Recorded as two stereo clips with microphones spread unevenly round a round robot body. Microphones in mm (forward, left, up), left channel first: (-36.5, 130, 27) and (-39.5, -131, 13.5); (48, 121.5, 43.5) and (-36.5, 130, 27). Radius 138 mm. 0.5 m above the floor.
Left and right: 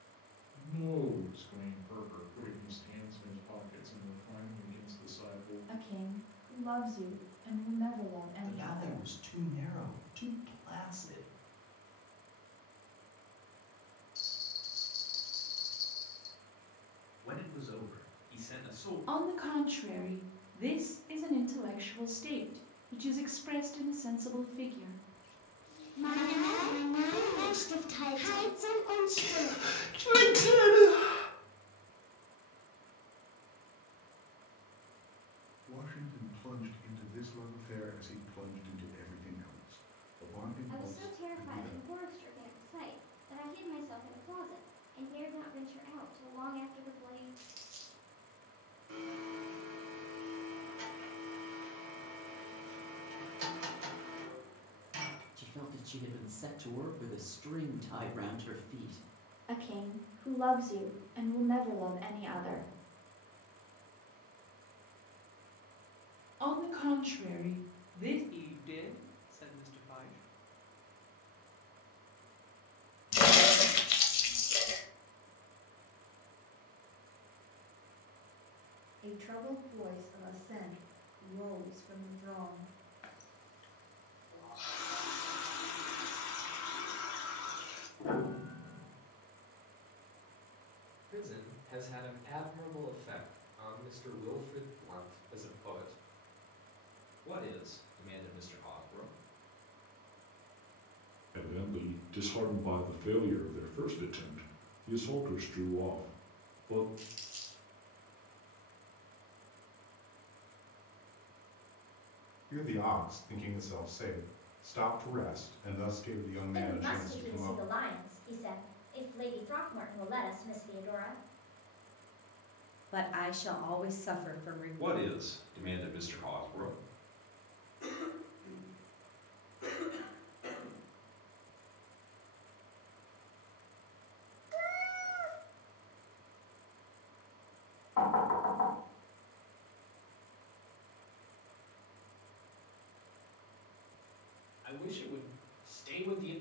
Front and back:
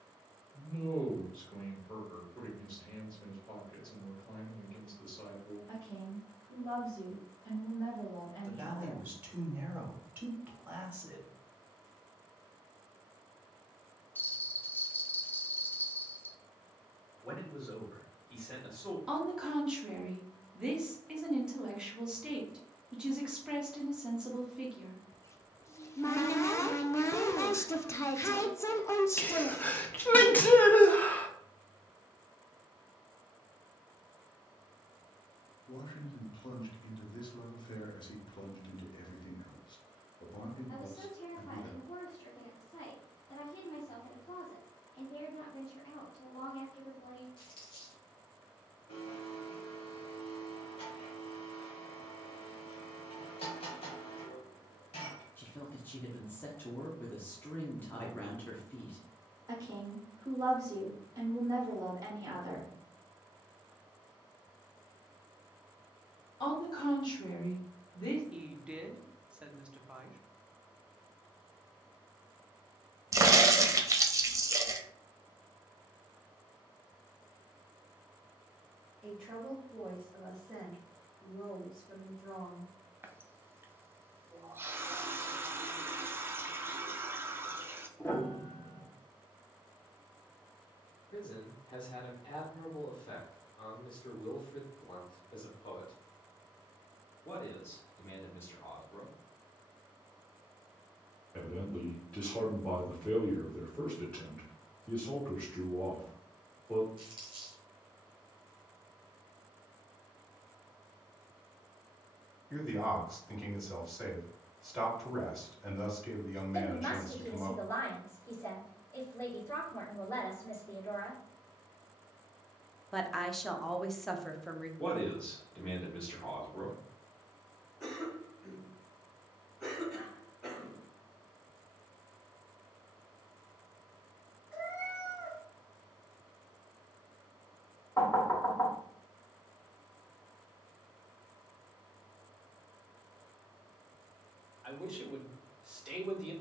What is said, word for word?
No, exclaimed Parker, putting his hands in his pockets and reclining against the sideboard. A king who loves you and will never love The any valley child. was too narrow, too placid. When it was over, he sent a soldier. On the contrary, this is an intellectual state, which is expressed in a sensible figure. Meiner Bleistift heizen und Stift. Trinken! Washington plunged into this love affair as he plunged into everything else. Upon impulse, I was so terrified and horror-stricken at the sight that I hid myself in a closet and dared not venture out till long after the bloody... She felt that she had been set to work with a string tied round her feet. A king who loves you and will never love any other. On the contrary, this... He did, said Mister Fyshe. A troubled voice of assent rose from the throng. Prison has had an admirable effect on Mister Wilfrid Blunt as a poet. What is? Demanded Mister Osborne. Evidently, disheartened by the failure of their first attempt, the assaulters drew off. But here the ox, thinking itself safe, stopped to rest, and thus gave the young man a chance to come up. Then we must take you to see the lions, he said, if Lady Throckmorton will let us, Miss Theodora. But I shall always suffer for re- What is? Demanded Mister Osborne. I wish it would stay with the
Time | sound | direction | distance
0.5 | a man speaking | 70° left | 1.7 m
5.7 | a woman speaking | 70° right | 1.9 m
8.4 | a man speaking | 115° left | 2.0 m
14.2 | a bell | 70° left | 0.5 m
17.2 | a man speaking | 85° left | 2 m
19.1 | a woman speaking | 155° right | 0.9 m
25.1 | a cupboard door | 60° left | 0.6 m
29.2 | a sneeze | 60° left | 0.6 m
35.7 | a man speaking | 5° left | 1.0 m
40.7 | a woman speaking | 45° right | 0.8 m
47.4 | crumpling | 50° right | 0.9 m
48.9 | a blender | 40° right | 0.6 m
55.4 | a woman speaking | 60° right | 0.6 m
59.5 | a woman speaking | 170° right | 1.1 m
66.4 | a woman speaking | 40° right | 1.2 m
68.3 | a woman speaking | 135° left | 0.7 m
73.1 | a crack | 115° left | 0.8 m
79.0 | a woman speaking | 105° right | 1.1 m
83.0 | a running tap | 115° left | 0.6 m
88.0 | a piano | 60° left | 1.5 m
91.1 | a man speaking | 25° right | 1.4 m
97.2 | a man speaking | 55° left | 1.3 m
101.3 | a man speaking | 90° right | 1.6 m
107.0 | crumpling | 150° right | 1.2 m
112.5 | a man speaking | 85° left | 2 m
116.5 | a woman speaking | 55° left | 1.8 m
122.9 | a woman speaking | 100° left | 0.7 m
124.8 | a man speaking | 90° right | 1.2 m
127.8 | a cough | 85° left | 2.0 m
134.5 | a cat meowing | 95° right | 0.6 m
138.0 | knocking | 60° left | 2.0 m
144.6 | a man speaking | 100° left | 2 m